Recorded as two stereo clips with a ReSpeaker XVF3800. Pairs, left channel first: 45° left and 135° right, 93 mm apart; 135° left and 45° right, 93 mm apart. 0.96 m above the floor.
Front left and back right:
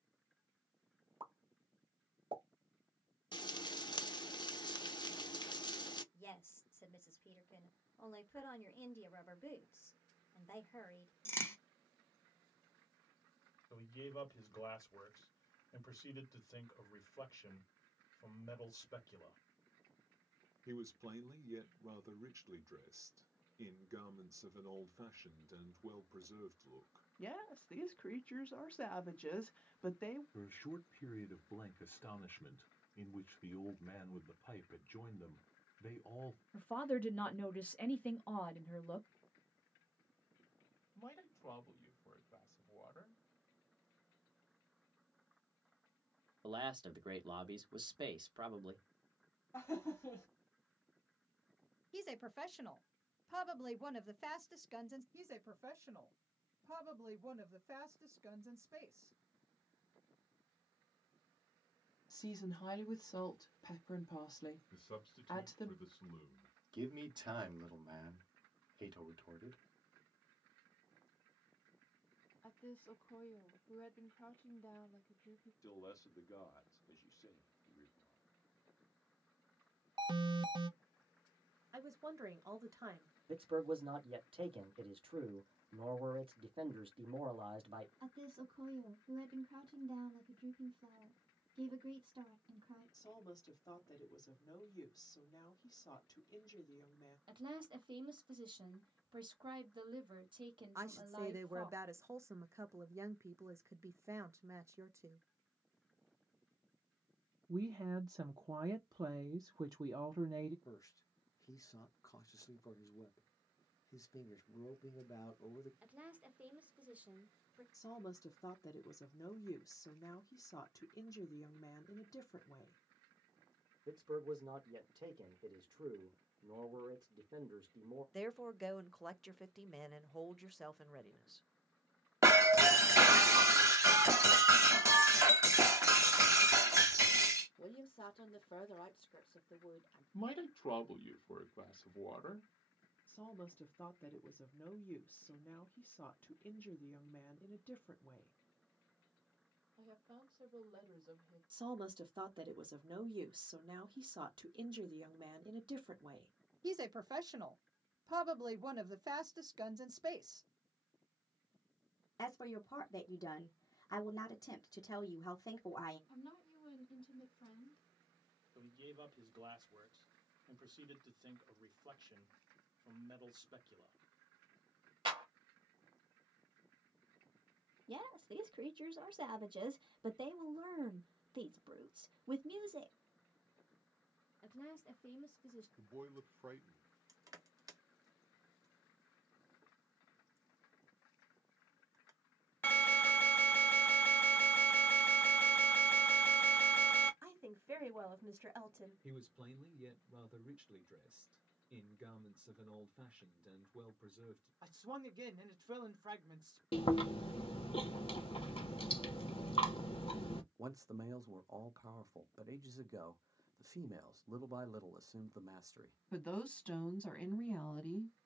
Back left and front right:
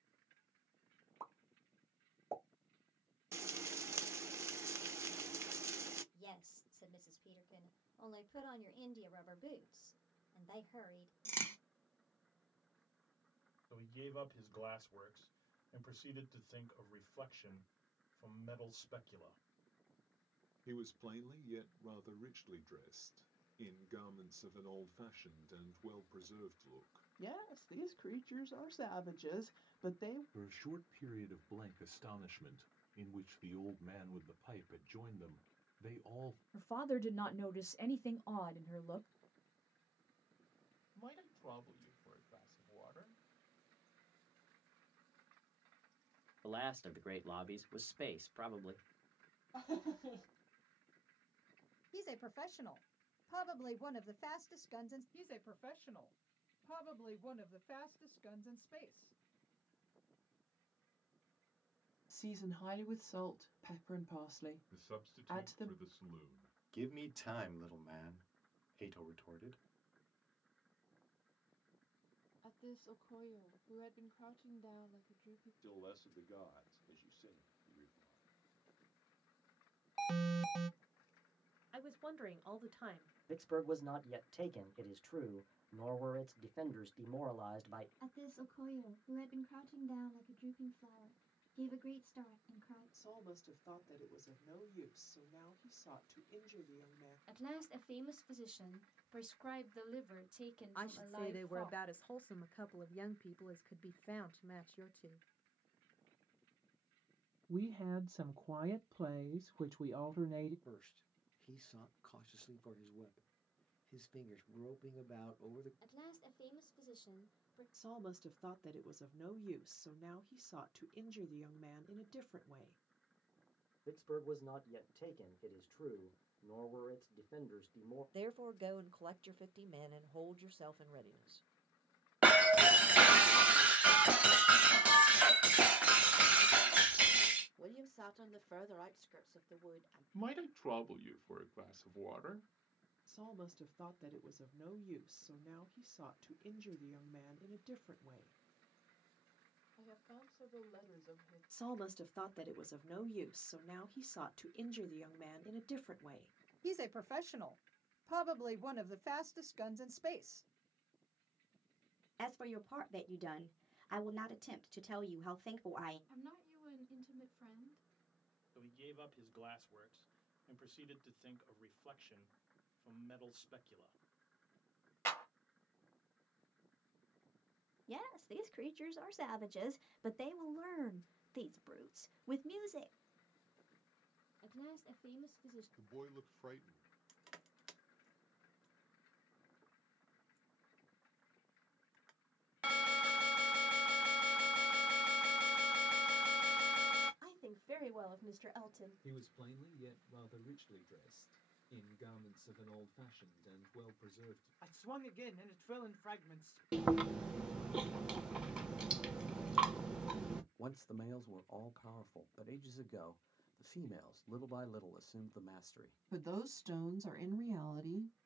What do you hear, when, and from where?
1.2 s a pop: 105° right, 1.2 m
3.3 s frying: 15° left, 0.5 m
6.1 s a woman speaking: 105° left, 1.3 m
11.2 s a crack: 90° left, 0.7 m
13.7 s a man speaking: 95° left, 1.5 m
20.7 s a man speaking: 90° right, 0.8 m
27.2 s a woman speaking: 115° left, 0.7 m
30.3 s a man speaking: 5° right, 0.6 m
36.5 s a woman speaking: 105° left, 0.8 m
41.0 s a man speaking: 100° left, 1.5 m
46.4 s a man speaking: 110° right, 0.9 m
49.5 s laughter: 105° left, 1.7 m
51.9 s a woman speaking: 130° left, 0.5 m
55.1 s a woman speaking: 165° right, 0.7 m
62.1 s a woman speaking: 80° left, 1.0 m
64.7 s a man speaking: 35° left, 1.5 m
66.7 s a man speaking: 135° right, 1.2 m
72.4 s a woman speaking: 115° left, 1.2 m
75.6 s a man speaking: 95° left, 1.1 m
80.0 s an alarm: 135° right, 0.6 m
81.7 s a woman speaking: 115° right, 0.9 m
83.3 s a man speaking: 135° right, 1.3 m
88.0 s a woman speaking: 160° right, 1.6 m
92.9 s a woman speaking: 85° left, 1.5 m
97.3 s a woman speaking: 125° right, 1.3 m
100.8 s a woman speaking: 165° right, 0.5 m
107.5 s a woman speaking: 95° right, 0.5 m
110.7 s a man speaking: 60° left, 0.9 m
115.8 s a woman speaking: 150° left, 0.9 m
117.7 s a woman speaking: 35° left, 0.7 m
123.9 s a man speaking: 165° right, 1.0 m
128.1 s a woman speaking: 45° right, 0.6 m
132.2 s breaking glass: 110° right, 0.9 m
137.6 s a woman speaking: 45° left, 1.0 m
140.1 s a man speaking: 50° left, 0.9 m
143.1 s a woman speaking: 20° left, 0.6 m
149.8 s a woman speaking: 160° right, 1.2 m
151.5 s a woman speaking: 150° right, 1.1 m
156.6 s a woman speaking: 100° right, 0.7 m
162.2 s a woman speaking: 45° left, 0.8 m
166.1 s a woman speaking: 35° left, 1.4 m
168.6 s a man speaking: 120° right, 1.1 m
175.1 s a clap: 160° right, 1.2 m
177.9 s a woman speaking: 130° right, 0.8 m
184.4 s a woman speaking: 115° left, 0.8 m
185.8 s a man speaking: 130° right, 0.7 m
187.1 s crushing: 125° right, 0.9 m
192.6 s an alarm: 5° left, 1.1 m
197.2 s a woman speaking: 80° right, 1.1 m
199.0 s a man speaking: 145° left, 1.0 m
204.6 s a man speaking: 160° right, 1.1 m
206.7 s chewing: 35° left, 0.7 m
210.6 s a man speaking: straight behind, 0.6 m
216.1 s a woman speaking: 25° right, 1.0 m